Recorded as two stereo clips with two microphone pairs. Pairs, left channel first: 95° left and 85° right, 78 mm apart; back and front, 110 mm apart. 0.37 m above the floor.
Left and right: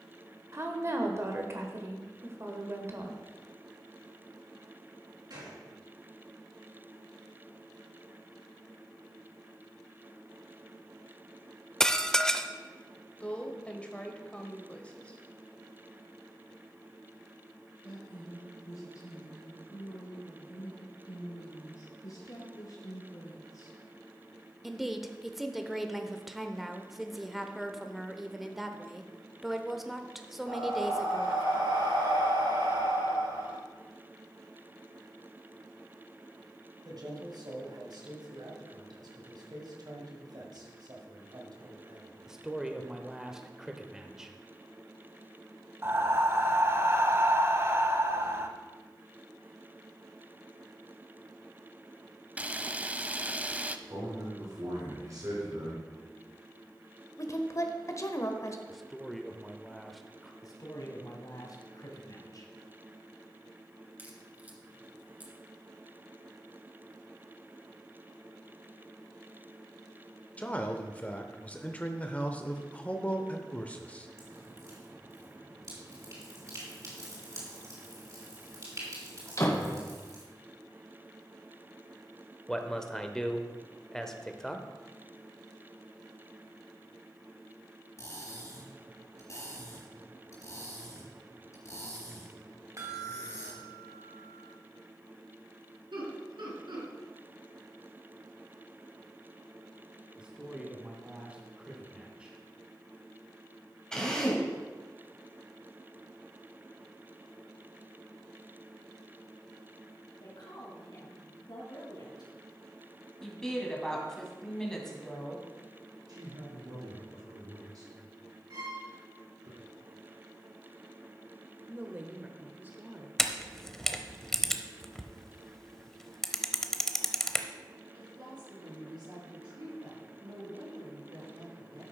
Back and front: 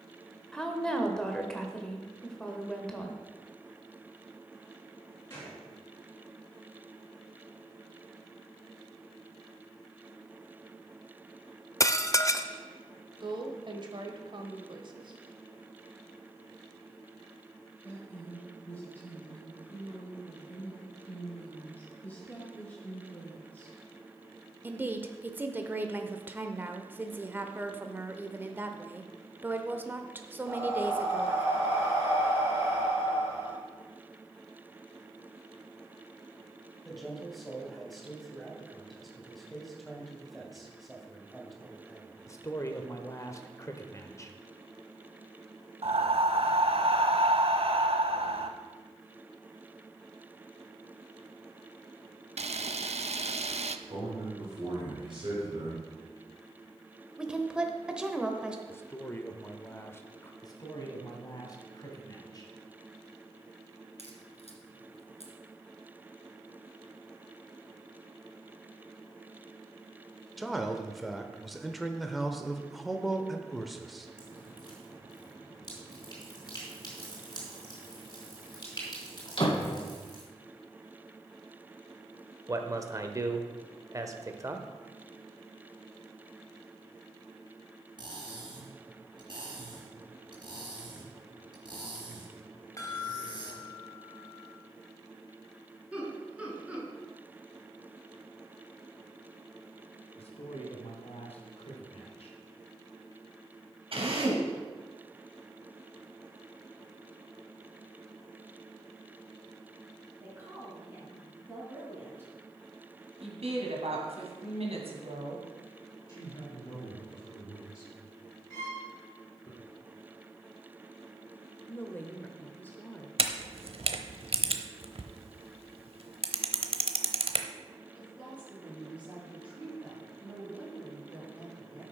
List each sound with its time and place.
0.5 s a woman speaking: 100° right, 1.4 m
5.3 s a gunshot: 110° right, 4.5 m
11.8 s dishes clattering: 170° left, 0.5 m
13.2 s a woman speaking: 25° left, 1.3 m
17.8 s a woman speaking: 115° left, 1.5 m
24.6 s a woman speaking: straight ahead, 0.8 m
30.4 s breathing: 60° right, 4 m
36.9 s a man speaking: 90° right, 2.5 m
42.3 s a man speaking: 160° right, 1.1 m
45.8 s breathing: 25° right, 0.8 m
52.4 s a camera shutter: 10° right, 0.5 m
53.9 s a man speaking: 40° right, 4 m
57.2 s a woman speaking: 80° left, 1.2 m
58.7 s a man speaking: 175° right, 0.9 m
60.4 s a man speaking: 130° left, 1.9 m
64.0 s a crack: 155° right, 1.6 m
70.4 s a man speaking: 90° left, 0.8 m
74.2 s dripping: 125° right, 3.5 m
79.4 s a door slam: 140° left, 2.5 m
82.5 s a man speaking: 20° left, 1.0 m
88.0 s cutlery clinking: 45° left, 4.5 m
92.8 s a chime: 120° right, 2 m
95.9 s laughter: 75° right, 4 m
100.2 s a man speaking: 160° right, 2.5 m
103.9 s a drill: 15° left, 2.5 m
110.2 s a woman speaking: 70° left, 3 m
113.2 s a woman speaking: 15° left, 2.5 m
116.1 s a man speaking: 115° right, 4.5 m
118.5 s a violin: 110° right, 4 m
121.7 s a woman speaking: 120° right, 0.9 m
123.2 s a camera shutter: 15° left, 0.8 m
128.0 s a woman speaking: 75° right, 5.5 m